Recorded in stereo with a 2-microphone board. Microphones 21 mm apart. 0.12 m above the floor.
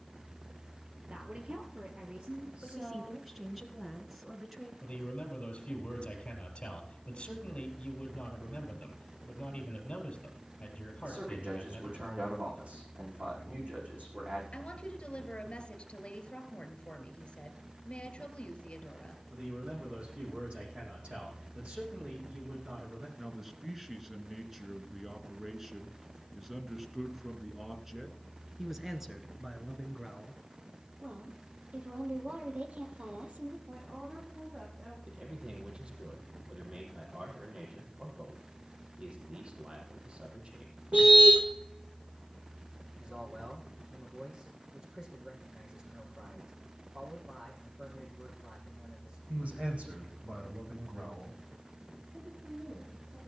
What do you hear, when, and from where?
1.1 s a woman speaking: 50° right (ahead or behind), 2 m
2.6 s a woman speaking: 5° right (ahead or behind), 1.8 m
4.8 s a man speaking: 45° left (ahead or behind), 3 m
11.0 s a man speaking: 75° right (ahead or behind), 6 m
14.5 s a woman speaking: 45° left (ahead or behind), 2 m
19.3 s a man speaking: 60° right (ahead or behind), 6 m
23.2 s a man speaking: 15° right (ahead or behind), 1.5 m
28.6 s a man speaking: 15° right (ahead or behind), 1.4 m
31.0 s a woman speaking: 70° right (ahead or behind), 3 m
33.7 s a woman speaking: 50° right (ahead or behind), 5.5 m
35.1 s a man speaking: 40° right (ahead or behind), 4 m
40.9 s a car horn: 60° right (ahead or behind), 4.5 m
43.0 s a man speaking: 35° right (ahead or behind), 4 m
49.3 s a man speaking: 75° right (ahead or behind), 6 m
52.1 s a woman speaking: 45° right (ahead or behind), 6.5 m